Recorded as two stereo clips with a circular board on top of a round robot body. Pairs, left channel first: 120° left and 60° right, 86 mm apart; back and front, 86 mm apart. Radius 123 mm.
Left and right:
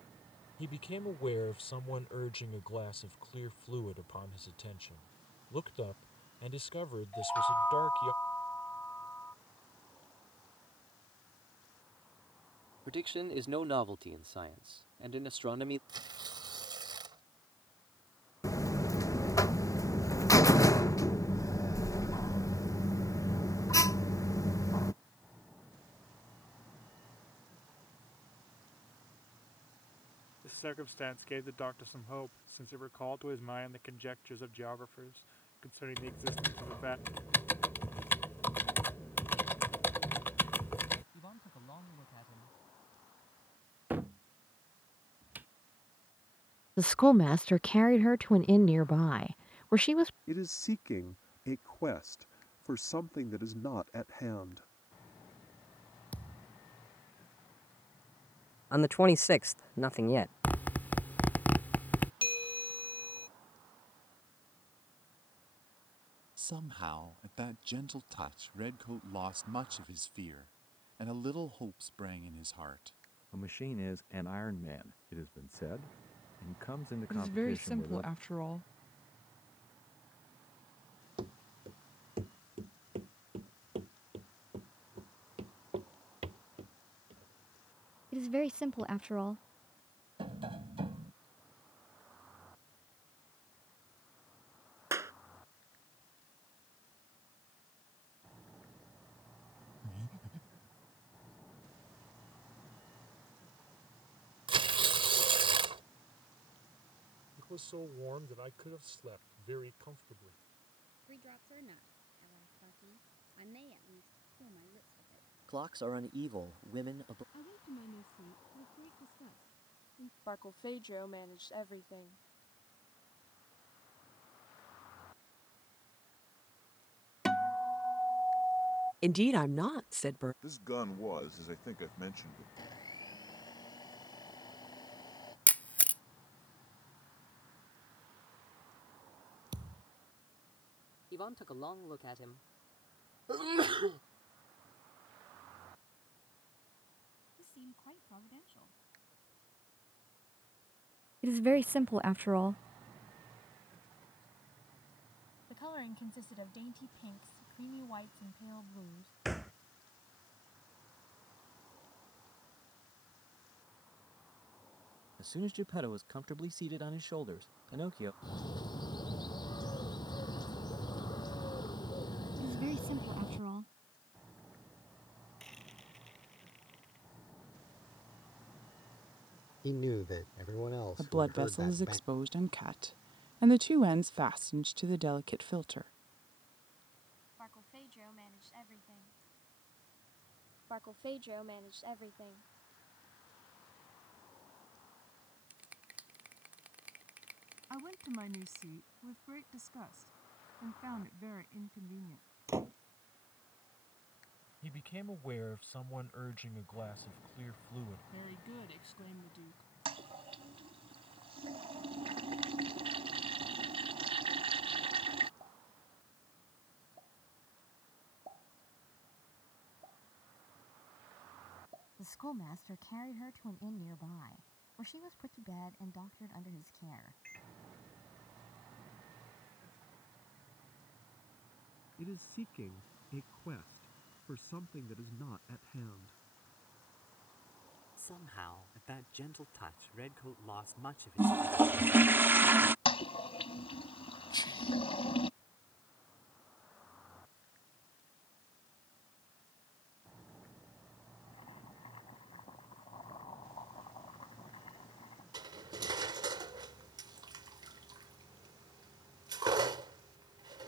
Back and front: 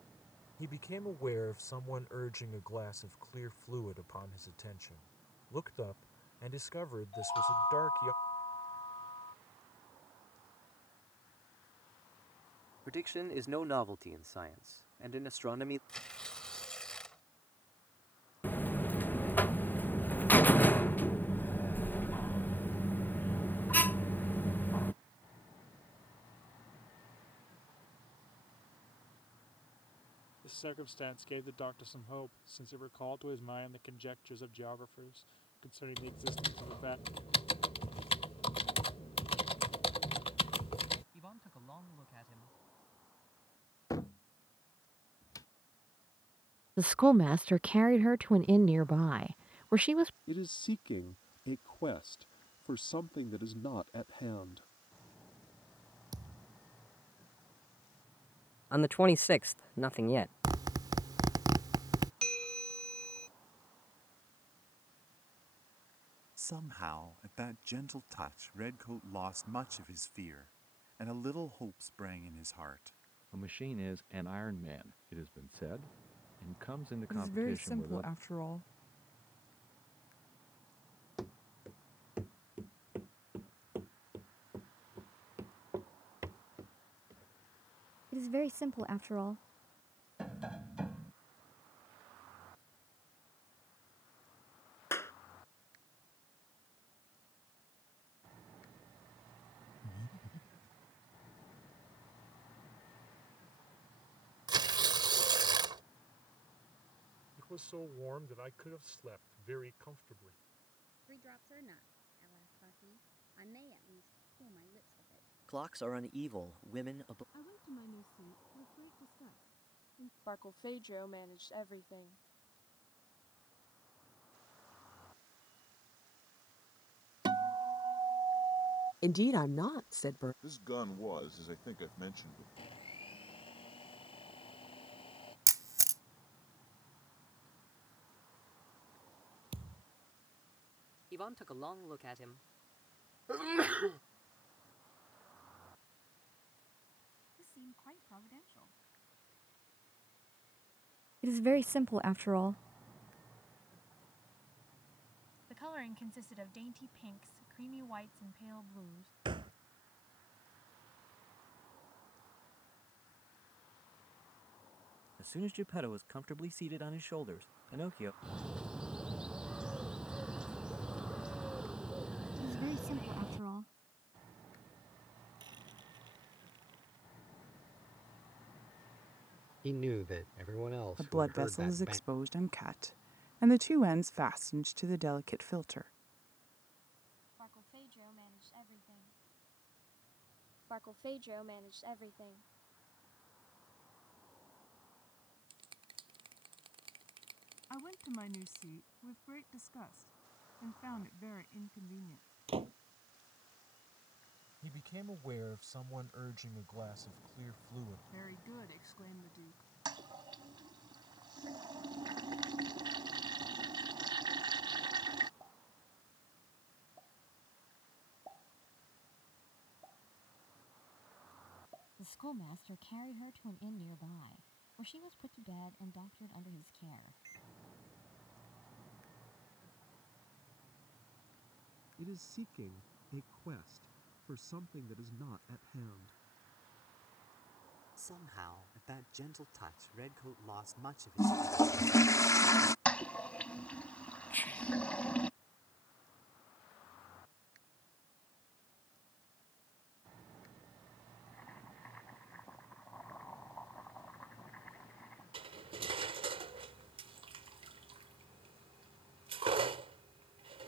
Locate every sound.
0.6 s a man speaking: 125° left
7.1 s a chime: 165° right
12.9 s a man speaking: 55° right
15.9 s tearing paper: 100° right
18.4 s a buzzer: 125° left
30.4 s a man speaking: 170° right
36.0 s typing on a keyboard: 175° right
41.1 s a man speaking: 85° left
43.9 s a cupboard door: 130° right
46.8 s a woman speaking: 55° left
50.3 s a man speaking: 170° left
56.1 s a thud: 45° left
58.7 s a man speaking: 140° left
60.4 s a zipper: 50° left
62.2 s a bell: 100° left
66.4 s a man speaking: 55° right
73.3 s a man speaking: 65° left
77.1 s a woman speaking: 170° right
81.2 s running footsteps: 90° right; by 88.9 s 55° right
88.1 s a woman speaking: 10° left
90.2 s tapping: 80° right
94.9 s a clap: 120° right
99.8 s breathing: 140° right
104.5 s tearing paper: 40° right
107.4 s a man speaking: 75° right
111.1 s a woman speaking: 50° right
115.5 s a man speaking: 85° right
117.3 s a woman speaking: 140° left
120.3 s a woman speaking: 150° left
127.2 s a guitar: 35° left
129.0 s a woman speaking: 155° right
130.4 s a man speaking: 160° left
132.6 s a blender: 165° left
135.5 s a camera shutter: 50° left
139.5 s a thud: 20° right
141.1 s a man speaking: 90° left
143.3 s a sneeze: 75° right
147.4 s a woman speaking: 115° left
151.2 s a woman speaking: 20° right
155.5 s a woman speaking: 85° left
159.2 s a thud: 30° left
165.2 s a man speaking: 55° right
168.2 s a bird: 80° left
172.4 s a woman speaking: 50° right
175.4 s a rattle: 35° left
179.6 s a man speaking: 75° left
181.0 s a woman speaking: 55° right
187.4 s a woman speaking: 30° left
190.7 s a woman speaking: 35° right
195.5 s a finger snap: 15° left
197.7 s a woman speaking: 115° right
202.5 s a door slam: straight ahead
204.6 s a man speaking: 50° left
208.1 s a woman speaking: 125° left
209.8 s a toilet flushing: 40° right
215.4 s a pop: 65° right
222.0 s a woman speaking: 175° left
227.2 s a microwave: 40° left
232.0 s a man speaking: 50° left
238.0 s a man speaking: 55° left
241.2 s a toilet flushing: 125° right
242.8 s a toilet flushing: 100° left
244.3 s whispering: 115° left
251.3 s boiling: 105° left
255.3 s cutlery clinking: 15° right